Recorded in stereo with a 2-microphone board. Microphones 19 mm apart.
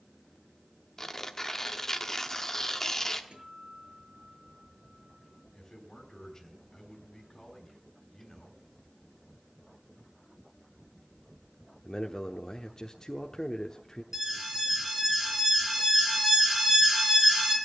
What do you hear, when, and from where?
1.0 s tearing paper: 20° left (ahead or behind), 1.2 m
3.3 s a guitar: 75° right (ahead or behind), 6 m
5.5 s a man speaking: 25° left (ahead or behind), 5 m
11.8 s a man speaking: 35° left (ahead or behind), 1.0 m
14.1 s an alarm: 20° right (ahead or behind), 6.5 m